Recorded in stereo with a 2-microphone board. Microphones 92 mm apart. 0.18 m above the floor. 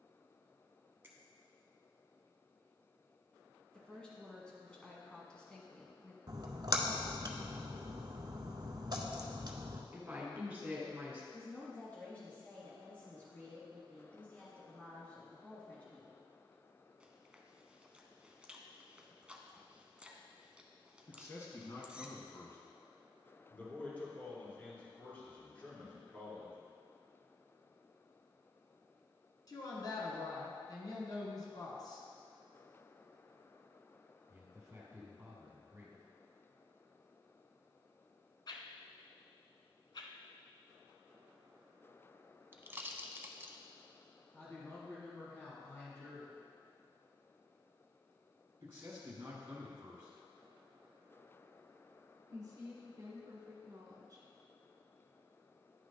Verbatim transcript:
The first words which I caught distinctly were diplomacy. If I do say it myself. It's no exaggeration to say that medicine was created with the enthusiastic homage of the whole French people. Success did not come at first. The boy took all the fancy courses and Germans at college. Chew on that a while, and you'll know who's boss. Yet the fact didn't bother the Greek. I do not remember how I endured it. Success did not come at first. Conceived with imperfect knowledge.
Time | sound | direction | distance
1.0 | a finger snap | 25° right (ahead or behind) | 1.1 m
3.7 | a woman speaking | 10° left (ahead or behind) | 1.5 m
6.3 | a splash | 50° right (ahead or behind) | 0.6 m
9.9 | a woman speaking | 15° right (ahead or behind) | 1.8 m
11.3 | a woman speaking | 20° left (ahead or behind) | 1.7 m
17.0 | chewing | 10° right (ahead or behind) | 0.7 m
21.1 | a man speaking | 30° left (ahead or behind) | 1.5 m
23.5 | a man speaking | 15° left (ahead or behind) | 2.5 m
29.5 | a woman speaking | 45° left (ahead or behind) | 1.5 m
34.3 | a man speaking | 30° right (ahead or behind) | 1.5 m
38.5 | a whoosh | 55° left (ahead or behind) | 0.6 m
42.5 | a pop | 25° right (ahead or behind) | 0.5 m
44.3 | a man speaking | 25° left (ahead or behind) | 1.3 m
48.6 | a man speaking | 30° right (ahead or behind) | 1.2 m
52.3 | a woman speaking | 40° right (ahead or behind) | 1.4 m